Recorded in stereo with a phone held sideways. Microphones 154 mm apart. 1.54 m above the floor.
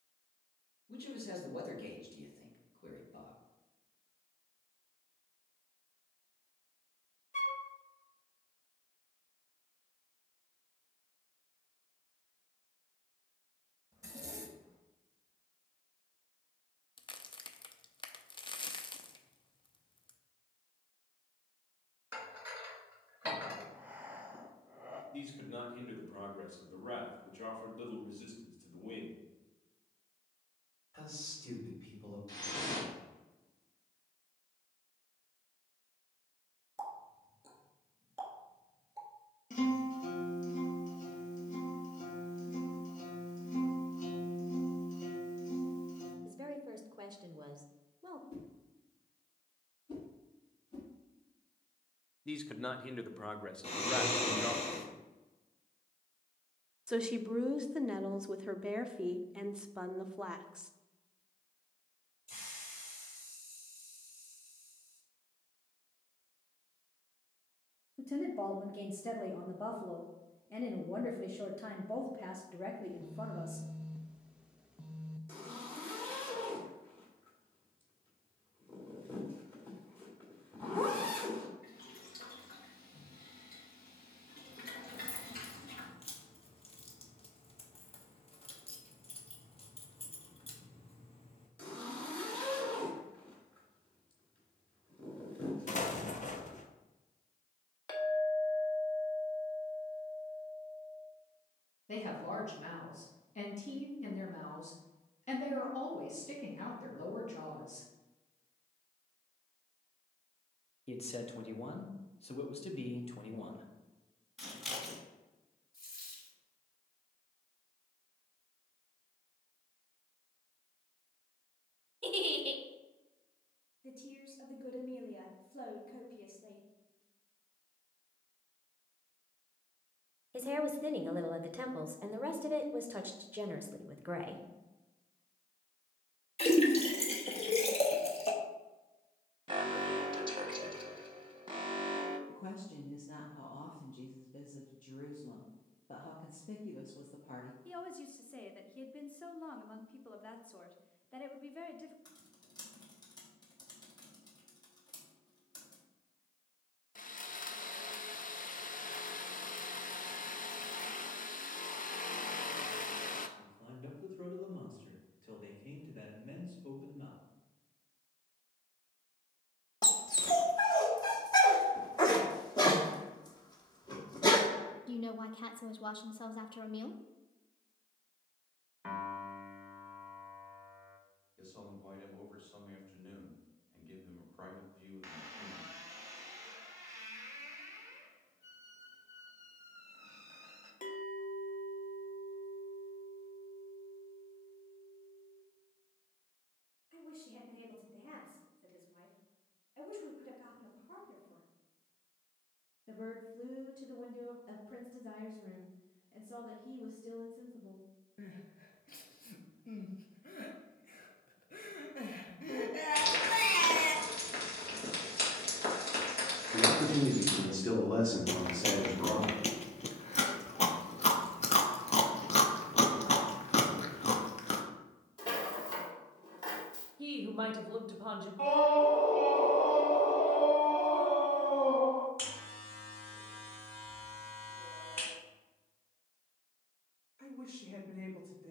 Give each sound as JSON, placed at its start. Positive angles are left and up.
{"t": 0.9, "sound": "a man speaking", "side_deg": 85, "distance_m": 2.0}
{"t": 7.3, "sound": "a flute", "side_deg": 50, "distance_m": 0.9}
{"t": 13.9, "sound": "a zipper", "side_deg": -20, "distance_m": 1.0}
{"t": 17.0, "sound": "a crack", "side_deg": 30, "distance_m": 0.6}
{"t": 22.1, "sound": "dishes clattering", "side_deg": -10, "distance_m": 1.9}
{"t": 23.7, "sound": "breathing", "side_deg": -10, "distance_m": 0.8}
{"t": 25.1, "sound": "a man speaking", "side_deg": 50, "distance_m": 2.0}
{"t": 30.9, "sound": "a man speaking", "side_deg": 20, "distance_m": 3.0}
{"t": 32.3, "sound": "dripping", "side_deg": 25, "distance_m": 2.5}
{"t": 36.8, "sound": "a running tap", "side_deg": -20, "distance_m": 1.8}
{"t": 39.5, "sound": "a guitar", "side_deg": 55, "distance_m": 1.3}
{"t": 46.2, "sound": "a woman speaking", "side_deg": -25, "distance_m": 0.6}
{"t": 48.3, "sound": "a whoosh", "side_deg": 30, "distance_m": 2.5}
{"t": 52.2, "sound": "a man speaking", "side_deg": 5, "distance_m": 0.6}
{"t": 53.6, "sound": "snoring", "side_deg": 45, "distance_m": 1.4}
{"t": 56.9, "sound": "a woman speaking", "side_deg": -5, "distance_m": 0.6}
{"t": 62.3, "sound": "a hiss", "side_deg": 55, "distance_m": 3.5}
{"t": 68.0, "sound": "a woman speaking", "side_deg": 15, "distance_m": 0.8}
{"t": 72.8, "sound": "a phone buzzing", "side_deg": -5, "distance_m": 0.5}
{"t": 75.3, "sound": "a zipper", "side_deg": 15, "distance_m": 2.5}
{"t": 81.6, "sound": "boiling", "side_deg": 70, "distance_m": 2.5}
{"t": 84.9, "sound": "keys jangling", "side_deg": 40, "distance_m": 1.1}
{"t": 91.6, "sound": "a zipper", "side_deg": 10, "distance_m": 3.0}
{"t": 95.7, "sound": "an explosion", "side_deg": 50, "distance_m": 0.8}
{"t": 97.9, "sound": "a clink", "side_deg": 25, "distance_m": 1.2}
{"t": 101.9, "sound": "a woman speaking", "side_deg": 50, "distance_m": 1.7}
{"t": 110.9, "sound": "a man speaking", "side_deg": 40, "distance_m": 1.1}
{"t": 114.4, "sound": "scissors", "side_deg": 0, "distance_m": 2.0}
{"t": 115.7, "sound": "a dropped coin", "side_deg": 70, "distance_m": 3.0}
{"t": 122.0, "sound": "a giggle", "side_deg": -40, "distance_m": 0.8}
{"t": 123.8, "sound": "a woman speaking", "side_deg": 70, "distance_m": 2.0}
{"t": 130.3, "sound": "a woman speaking", "side_deg": -10, "distance_m": 0.9}
{"t": 136.4, "sound": "a splash", "side_deg": 40, "distance_m": 1.0}
{"t": 139.5, "sound": "an alarm", "side_deg": -30, "distance_m": 0.9}
{"t": 142.3, "sound": "a woman speaking", "side_deg": 55, "distance_m": 0.8}
{"t": 147.7, "sound": "a woman speaking", "side_deg": 10, "distance_m": 0.9}
{"t": 152.1, "sound": "typing on a keyboard", "side_deg": 25, "distance_m": 1.6}
{"t": 156.9, "sound": "sawing", "side_deg": 60, "distance_m": 0.5}
{"t": 163.4, "sound": "a man speaking", "side_deg": 60, "distance_m": 2.5}
{"t": 169.8, "sound": "a dog barking", "side_deg": 30, "distance_m": 1.1}
{"t": 174.9, "sound": "a woman speaking", "side_deg": 30, "distance_m": 0.6}
{"t": 178.8, "sound": "a piano", "side_deg": -10, "distance_m": 1.1}
{"t": 181.4, "sound": "a man speaking", "side_deg": 10, "distance_m": 2.5}
{"t": 185.0, "sound": "a squeak", "side_deg": -20, "distance_m": 1.2}
{"t": 190.8, "sound": "a clink", "side_deg": 60, "distance_m": 0.9}
{"t": 196.9, "sound": "a woman speaking", "side_deg": 65, "distance_m": 3.0}
{"t": 202.9, "sound": "a woman speaking", "side_deg": 60, "distance_m": 1.5}
{"t": 208.2, "sound": "crying", "side_deg": 65, "distance_m": 0.9}
{"t": 212.9, "sound": "frying", "side_deg": 85, "distance_m": 2.5}
{"t": 216.5, "sound": "a man speaking", "side_deg": 20, "distance_m": 1.3}
{"t": 218.3, "sound": "chewing", "side_deg": 45, "distance_m": 0.7}
{"t": 225.2, "sound": "a rattle", "side_deg": 35, "distance_m": 2.5}
{"t": 227.0, "sound": "a woman speaking", "side_deg": -25, "distance_m": 0.8}
{"t": 228.4, "sound": "a scream", "side_deg": 50, "distance_m": 1.1}
{"t": 232.2, "sound": "a buzzer", "side_deg": 15, "distance_m": 2.5}
{"t": 237.2, "sound": "a woman speaking", "side_deg": 80, "distance_m": 2.0}